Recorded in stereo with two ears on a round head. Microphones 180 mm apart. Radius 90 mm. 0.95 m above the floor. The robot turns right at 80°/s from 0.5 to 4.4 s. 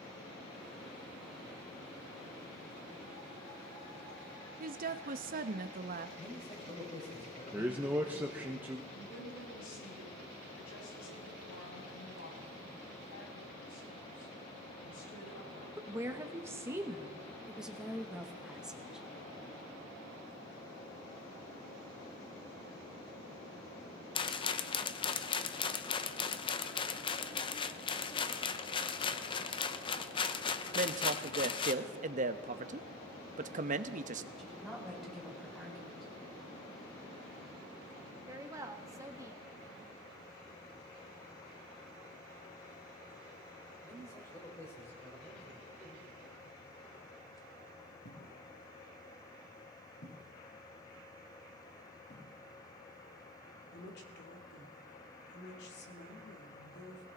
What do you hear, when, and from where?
4.6 s a woman speaking: 45° right (ahead or behind), 0.8 m
6.2 s a man speaking: 30° left (ahead or behind), 4.5 m
7.5 s a man speaking: 10° right (ahead or behind), 0.8 m
8.9 s a woman speaking: 85° left, 6 m
15.8 s a woman speaking: 15° right (ahead or behind), 1.2 m
17.5 s a woman speaking: 5° right (ahead or behind), 1.4 m
24.1 s a rattle: 25° left (ahead or behind), 0.6 m
30.8 s a man speaking: 40° right (ahead or behind), 0.7 m
34.4 s a woman speaking: centre (ahead or behind), 6 m
38.3 s a woman speaking: 15° right (ahead or behind), 1.5 m
43.8 s a man speaking: 15° left (ahead or behind), 4.5 m
48.0 s footsteps: 75° left (ahead or behind), 5.5 m; by 52.2 s 50° left (ahead or behind), 9.5 m
53.7 s a woman speaking: 60° left (ahead or behind), 2.5 m